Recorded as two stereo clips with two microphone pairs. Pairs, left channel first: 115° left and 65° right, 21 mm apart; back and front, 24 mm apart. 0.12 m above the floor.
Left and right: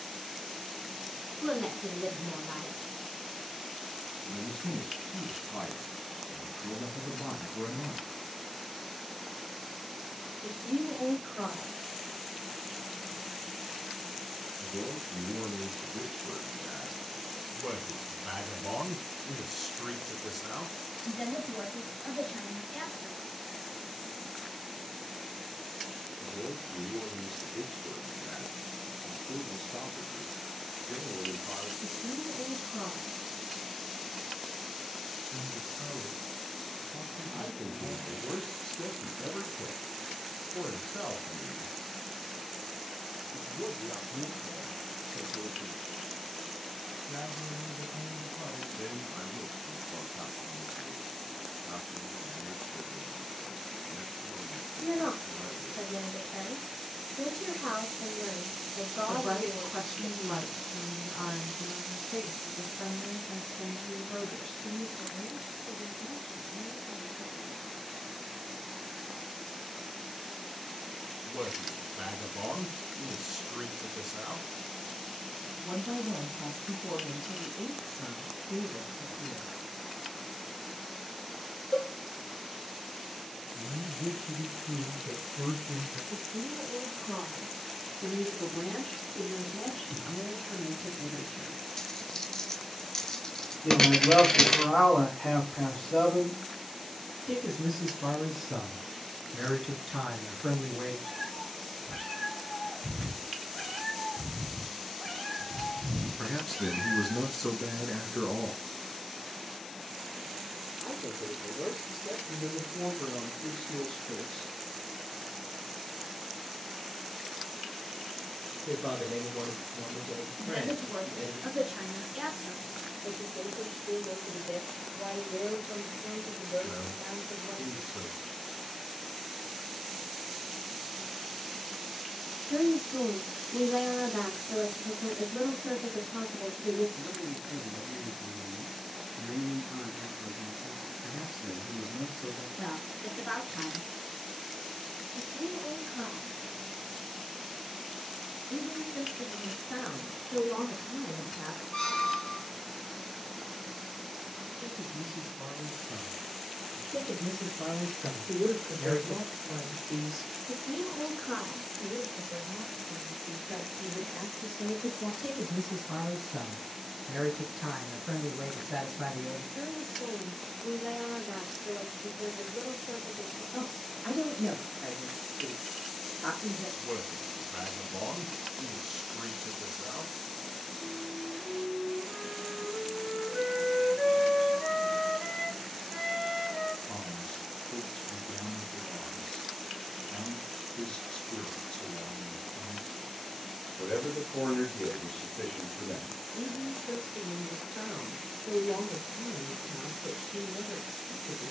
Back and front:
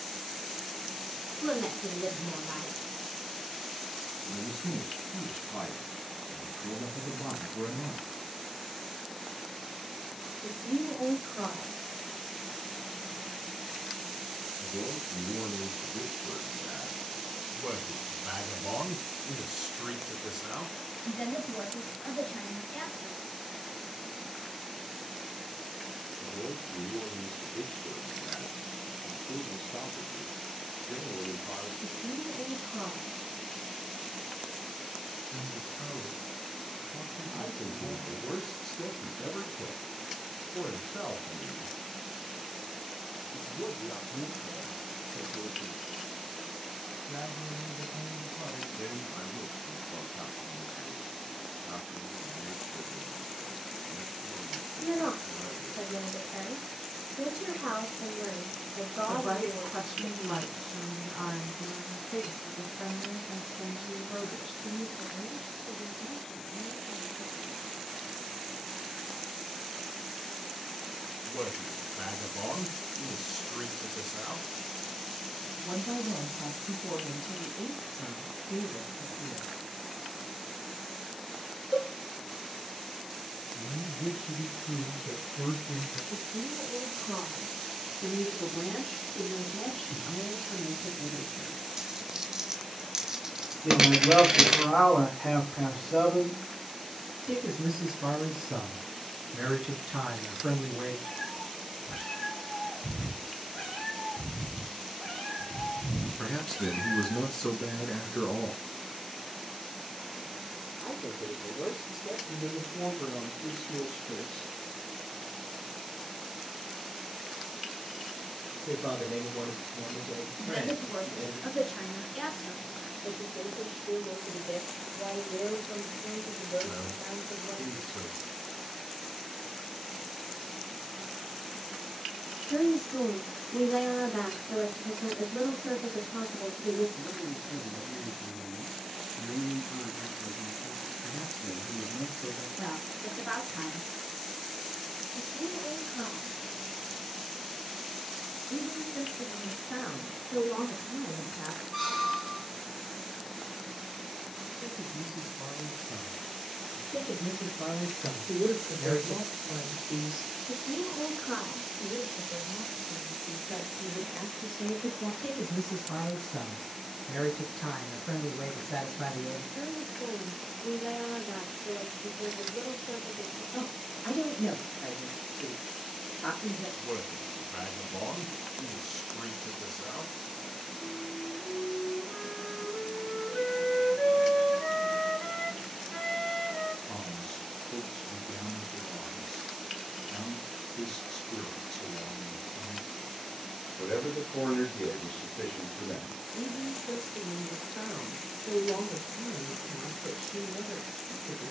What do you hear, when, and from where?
1.4 s a woman speaking: 125° left, 1.2 m
4.2 s a man speaking: 120° left, 2.5 m
10.4 s a woman speaking: straight ahead, 2.5 m
14.6 s a man speaking: 10° right, 1.4 m
17.5 s a man speaking: 15° left, 1.1 m
21.1 s a woman speaking: 150° left, 2.5 m
26.2 s a man speaking: 165° right, 1.4 m
31.8 s a woman speaking: 10° right, 1.5 m
35.3 s a man speaking: 120° left, 1.5 m
37.3 s a man speaking: 120° left, 1.2 m
43.3 s a man speaking: 145° right, 1.5 m
47.1 s a man speaking: 10° left, 2.5 m
48.8 s a man speaking: 15° left, 2.5 m
54.8 s a woman speaking: 40° left, 1.7 m
59.1 s a woman speaking: 85° left, 1.0 m
64.6 s a woman speaking: 155° left, 1.7 m
71.2 s a man speaking: 95° right, 1.2 m
75.7 s a woman speaking: 145° left, 1.3 m
81.7 s a cowbell: 60° left, 1.8 m
83.5 s a man speaking: 5° left, 3 m
86.1 s a woman speaking: 25° left, 2 m
88.0 s a woman speaking: 95° left, 3 m
91.8 s a dropped coin: 55° left, 0.5 m
93.6 s a man speaking: 95° left, 2.5 m
97.3 s a man speaking: 30° left, 1.3 m
101.0 s a cat meowing: 85° left, 2.5 m
106.2 s a man speaking: straight behind, 1.1 m
110.8 s a man speaking: 80° left, 2.5 m
112.3 s a woman speaking: 80° left, 2.5 m
118.7 s a man speaking: 50° left, 1.8 m
120.4 s a woman speaking: 100° right, 1.3 m
123.0 s a woman speaking: 70° left, 2.5 m
126.6 s a man speaking: 55° right, 1.3 m
132.5 s a woman speaking: 125° right, 1.5 m
137.0 s a man speaking: 135° right, 1.4 m
141.0 s a man speaking: 145° right, 1.4 m
142.6 s a woman speaking: 65° left, 1.5 m
145.2 s a woman speaking: 20° left, 1.7 m
148.5 s a woman speaking: 95° left, 1.1 m
151.7 s a squeak: 85° left, 0.8 m
154.6 s a man speaking: straight ahead, 1.2 m
156.9 s a man speaking: 60° left, 1.7 m
158.3 s a woman speaking: 15° left, 2.5 m
160.5 s a woman speaking: 95° left, 1.2 m
161.8 s a woman speaking: 95° left, 2 m
163.5 s a woman speaking: 85° left, 2.0 m
165.2 s a man speaking: 150° right, 1.9 m
169.5 s a woman speaking: 85° left, 2.5 m
173.5 s a woman speaking: 170° left, 1.7 m
176.8 s a man speaking: 100° right, 1.1 m
180.8 s a flute: 140° right, 1.8 m
186.8 s a man speaking: 110° left, 1.8 m
193.8 s a man speaking: 130° left, 2 m
196.3 s a woman speaking: 85° left, 2.5 m